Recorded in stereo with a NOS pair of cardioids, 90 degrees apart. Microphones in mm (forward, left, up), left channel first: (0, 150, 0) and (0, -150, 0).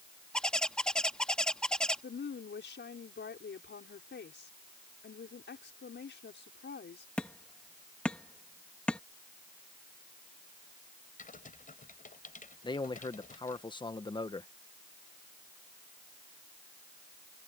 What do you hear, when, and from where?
0.3 s a bird: 5° left
2.0 s a woman speaking: 35° left
7.2 s hammering: 5° left
11.2 s typing on a keyboard: 25° left
12.6 s a man speaking: 15° left